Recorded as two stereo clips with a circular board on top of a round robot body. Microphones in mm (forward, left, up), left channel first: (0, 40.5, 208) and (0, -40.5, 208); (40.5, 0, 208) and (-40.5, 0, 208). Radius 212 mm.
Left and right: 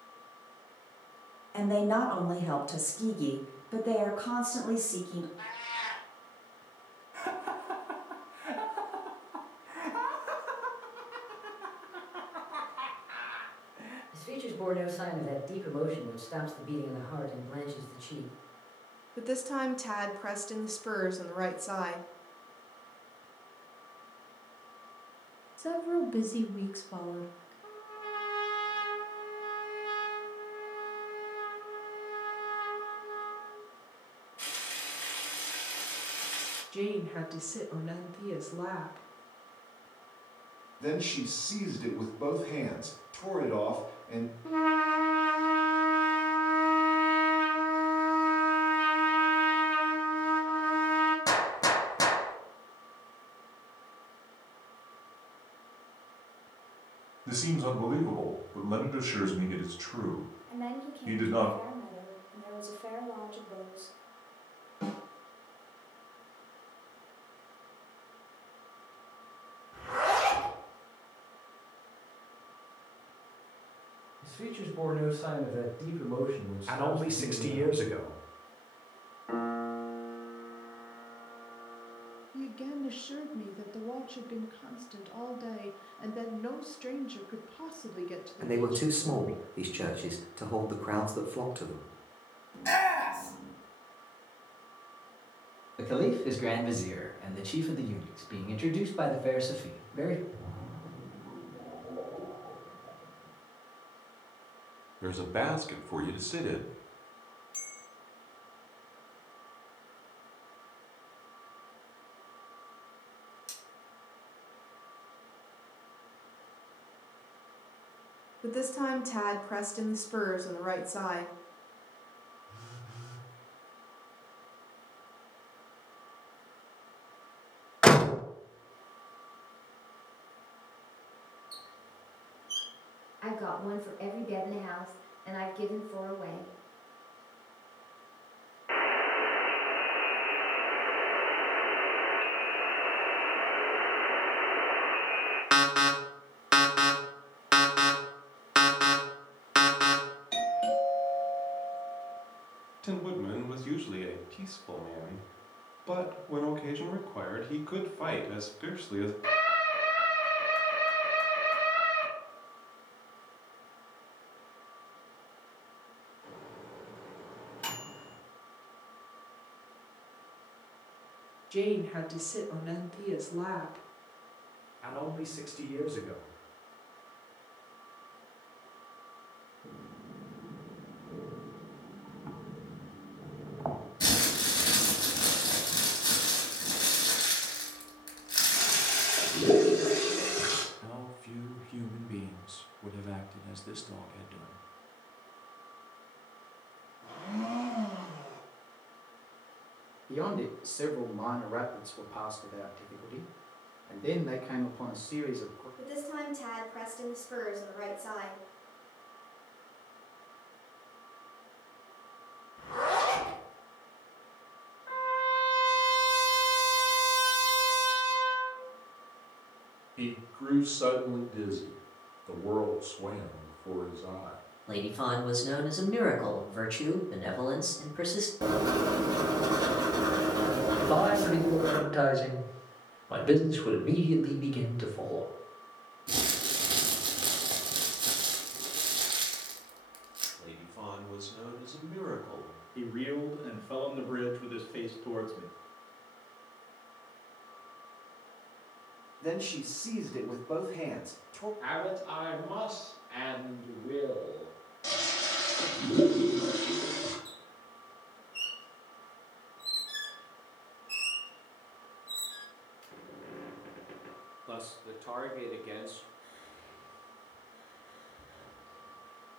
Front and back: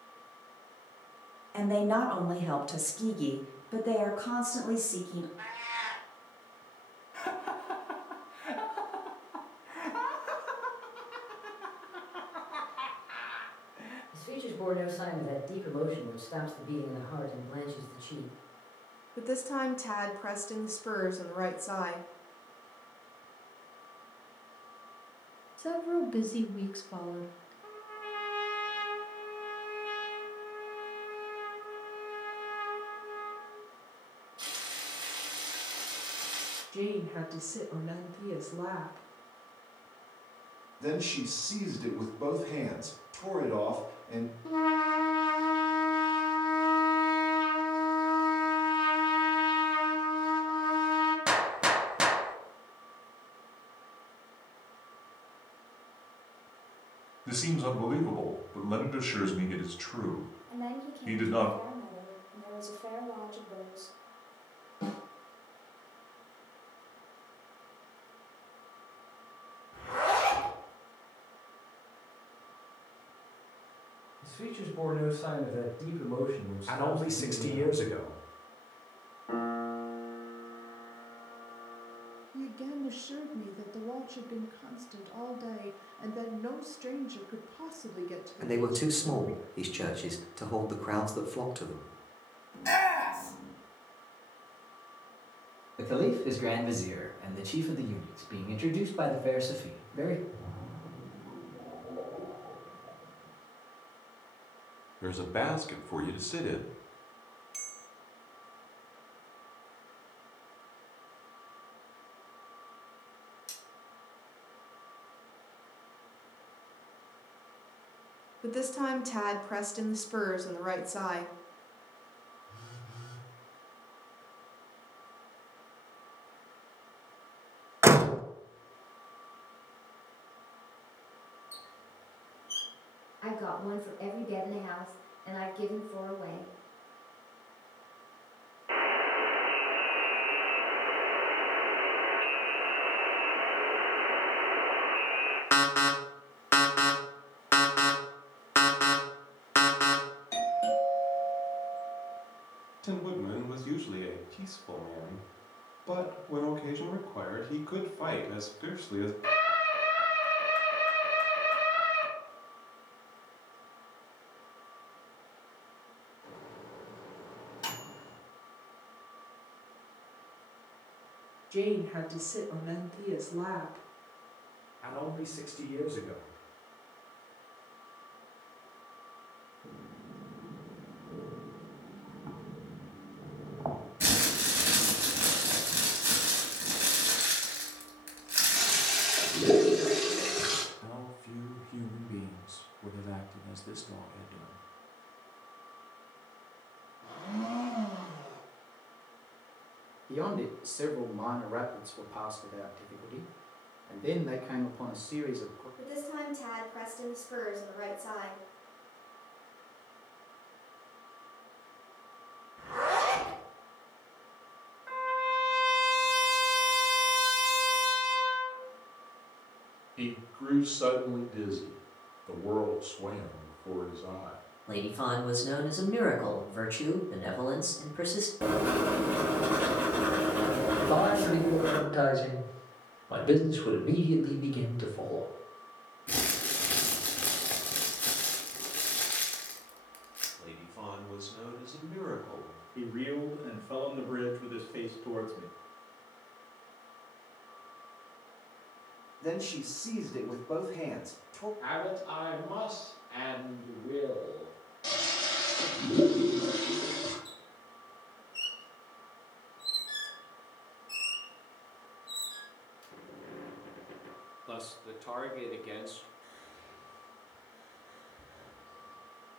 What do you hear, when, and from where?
1.5 s a woman speaking: 135° left, 1.6 m; by 5.3 s 10° left, 1.8 m
5.4 s a cat meowing: 115° left, 0.8 m
7.1 s laughter: 65° right, 0.8 m
14.1 s a man speaking: straight ahead, 1.9 m
19.2 s a woman speaking: 5° left, 0.8 m
25.6 s a woman speaking: 55° left, 0.9 m
27.6 s a trumpet: 70° left, 0.7 m
34.4 s frying: 155° left, 0.9 m
36.7 s a woman speaking: 175° right, 0.9 m
40.8 s a man speaking: 150° left, 1.6 m
44.5 s a trumpet: 20° left, 0.8 m
51.3 s a gunshot: 105° left, 0.8 m
57.3 s a man speaking: 85° right, 1.0 m
60.5 s a woman speaking: 155° right, 1.2 m
64.8 s a snare drum: 10° left, 2 m
69.7 s a zipper: 5° right, 1.4 m
74.2 s a man speaking: 40° right, 1.6 m
76.7 s a man speaking: 25° right, 1.2 m
79.3 s a piano: 5° left, 1.1 m
82.3 s a woman speaking: 160° left, 0.9 m
88.4 s a man speaking: 90° right, 1.0 m
92.5 s a shout: 40° left, 1.6 m
95.8 s a man speaking: 165° left, 1.7 m
100.3 s a splash: 130° right, 0.8 m
105.0 s a man speaking: 45° right, 0.9 m
107.5 s a bell: 90° left, 0.5 m
113.5 s cutlery clinking: 45° left, 1.2 m
118.4 s a woman speaking: 85° left, 0.9 m
122.5 s a phone buzzing: 10° right, 1.9 m
127.8 s a door slam: 160° left, 0.5 m
131.5 s a squeak: 55° right, 0.7 m
133.2 s a woman speaking: 15° left, 2 m
138.7 s a buzzer: 160° left, 0.5 m
145.5 s an alarm: 20° right, 1.0 m
150.3 s a doorbell: 15° left, 1.7 m
152.8 s a man speaking: 15° left, 1.2 m
159.2 s a scream: 50° left, 1.6 m
166.2 s a microwave: 20° left, 1.6 m
171.5 s a woman speaking: straight behind, 1.4 m
174.8 s a man speaking: 5° right, 1.3 m
179.6 s breathing: 155° right, 0.6 m
184.0 s crumpling: 120° left, 1.3 m
188.6 s a toilet flushing: 95° left, 1.5 m
190.8 s a man speaking: 10° left, 1.1 m
197.0 s a blender: 30° left, 1.4 m
200.1 s a man speaking: 140° left, 1.4 m
205.8 s a woman speaking: 10° left, 1.9 m
212.6 s a zipper: 120° left, 0.5 m
214.9 s a trumpet: 95° left, 1.3 m
220.0 s a man speaking: 115° right, 1.3 m
224.7 s a man speaking: 25° left, 1.5 m
228.4 s writing: 120° right, 0.9 m
230.8 s a man speaking: 5° left, 1.7 m
236.1 s crumpling: 70° right, 0.5 m
240.4 s a man speaking: 135° right, 1.1 m
242.8 s a man speaking: 160° left, 1.5 m
249.2 s a man speaking: 30° left, 1.5 m
251.6 s a man speaking: 20° right, 2 m
254.8 s a toilet flushing: 40° left, 1.1 m
257.2 s a squeak: 20° left, 1.6 m
262.8 s a squeak: 10° left, 1.8 m
264.5 s a man speaking: 90° right, 0.9 m
266.2 s whispering: 145° left, 1.7 m